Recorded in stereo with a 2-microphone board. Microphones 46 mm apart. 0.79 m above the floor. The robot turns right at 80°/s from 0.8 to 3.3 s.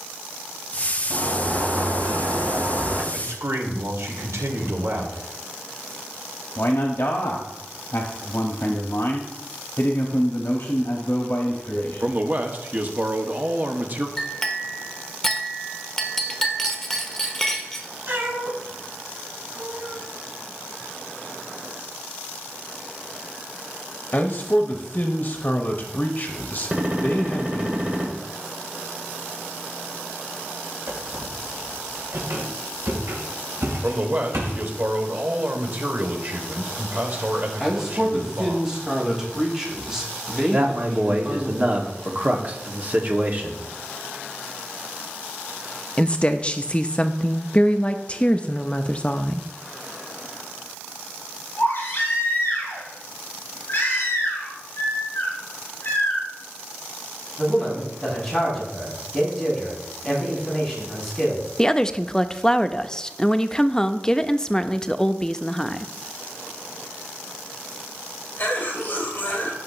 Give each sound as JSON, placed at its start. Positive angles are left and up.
{"t": 1.1, "sound": "a sliding door", "azimuth_deg": 175, "distance_m": 4.0}
{"t": 3.1, "sound": "a man speaking", "side_deg": -75, "distance_m": 2.0}
{"t": 6.6, "sound": "a man speaking", "side_deg": 65, "distance_m": 1.2}
{"t": 12.0, "sound": "a man speaking", "side_deg": -40, "distance_m": 1.2}
{"t": 14.2, "sound": "a clink", "side_deg": 10, "distance_m": 1.2}
{"t": 18.1, "sound": "a cat meowing", "side_deg": -55, "distance_m": 3.0}
{"t": 24.1, "sound": "a man speaking", "side_deg": 40, "distance_m": 1.1}
{"t": 26.7, "sound": "a gunshot", "side_deg": -30, "distance_m": 1.9}
{"t": 30.9, "sound": "a squeak", "side_deg": -80, "distance_m": 3.5}
{"t": 33.8, "sound": "a man speaking", "side_deg": -55, "distance_m": 2.5}
{"t": 37.6, "sound": "a man speaking", "side_deg": -10, "distance_m": 3.5}
{"t": 40.5, "sound": "a man speaking", "side_deg": -35, "distance_m": 1.7}
{"t": 46.0, "sound": "a woman speaking", "side_deg": 25, "distance_m": 0.5}
{"t": 51.6, "sound": "a baby crying", "side_deg": 55, "distance_m": 5.5}
{"t": 57.4, "sound": "a man speaking", "side_deg": 5, "distance_m": 5.5}
{"t": 61.6, "sound": "a woman speaking", "side_deg": 15, "distance_m": 0.5}
{"t": 68.4, "sound": "a cough", "side_deg": 45, "distance_m": 3.0}